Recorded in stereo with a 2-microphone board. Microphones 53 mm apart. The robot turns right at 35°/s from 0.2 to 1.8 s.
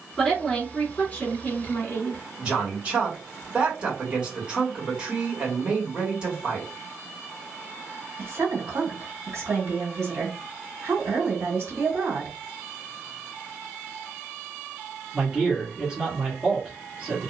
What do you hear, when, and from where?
0.2 s a woman speaking: straight ahead, 1.8 m; by 2.2 s 55° left, 1.8 m
2.4 s a man speaking: 20° right (ahead or behind), 1.7 m
8.2 s a woman speaking: 55° right (ahead or behind), 1.8 m
15.1 s a man speaking: 15° right (ahead or behind), 1.4 m